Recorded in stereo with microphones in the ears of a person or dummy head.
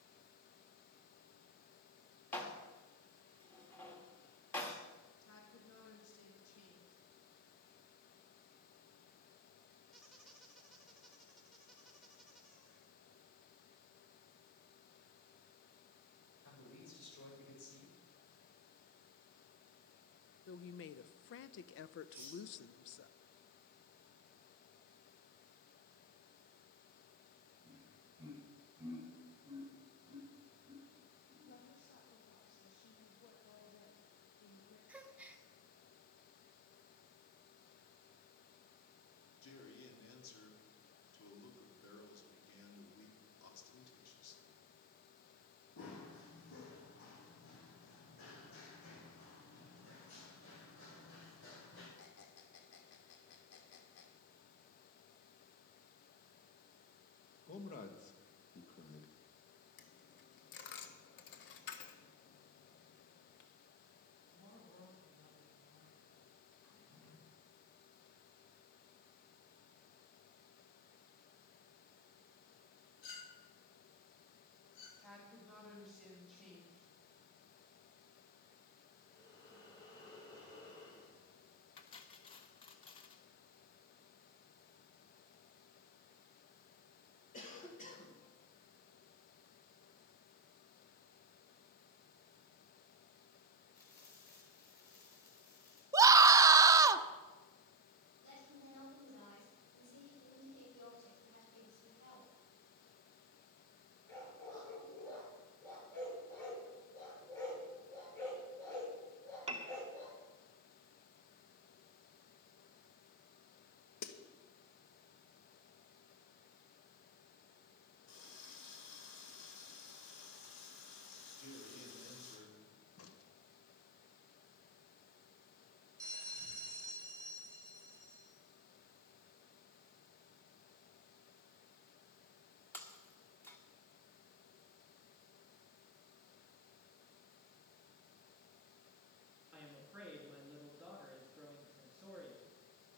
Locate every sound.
2.3 s dishes clattering: 15° left (ahead or behind), 1.9 m
5.2 s a woman speaking: 90° left, 2 m
9.9 s a squeak: centre (ahead or behind), 1.3 m
16.4 s a man speaking: 65° left (ahead or behind), 7.5 m
20.5 s a woman speaking: 60° left (ahead or behind), 0.6 m
22.1 s cutlery clinking: 10° right (ahead or behind), 4 m
27.6 s laughter: 15° right (ahead or behind), 5 m
31.5 s a woman speaking: 60° left (ahead or behind), 1.7 m
34.9 s a gasp: 5° right (ahead or behind), 1.1 m
39.4 s a man speaking: 80° left, 3 m
45.8 s running footsteps: 45° left (ahead or behind), 3.5 m; by 51.9 s 70° left (ahead or behind), 9 m
52.0 s a squeak: 65° left (ahead or behind), 2 m
57.5 s a man speaking: 45° left (ahead or behind), 1.4 m
59.8 s a dropped coin: 60° left (ahead or behind), 1.3 m
64.2 s a man speaking: 65° left (ahead or behind), 7 m
66.6 s a drawer: 10° left (ahead or behind), 3.5 m
73.0 s a clink: 65° left (ahead or behind), 5.5 m
75.0 s a woman speaking: centre (ahead or behind), 2.5 m
79.0 s breathing: 20° left (ahead or behind), 8.5 m
81.8 s cutlery clinking: 30° left (ahead or behind), 1.1 m
87.3 s a cough: 35° left (ahead or behind), 2 m
93.8 s frying: 20° left (ahead or behind), 4 m
95.9 s a scream: 15° right (ahead or behind), 0.7 m
98.2 s a woman speaking: 75° left (ahead or behind), 8 m
104.1 s a dog barking: 15° left (ahead or behind), 7.5 m
109.5 s a piano: 30° right (ahead or behind), 1.1 m
114.0 s a snare drum: 55° left (ahead or behind), 1.1 m
118.1 s a running tap: 80° left, 4 m
121.4 s a man speaking: 45° left (ahead or behind), 4 m
123.0 s a crack: 70° left (ahead or behind), 1.0 m
126.0 s a bell: 20° right (ahead or behind), 2.5 m
132.7 s breaking glass: 10° left (ahead or behind), 1.6 m
139.5 s a woman speaking: 5° right (ahead or behind), 2.5 m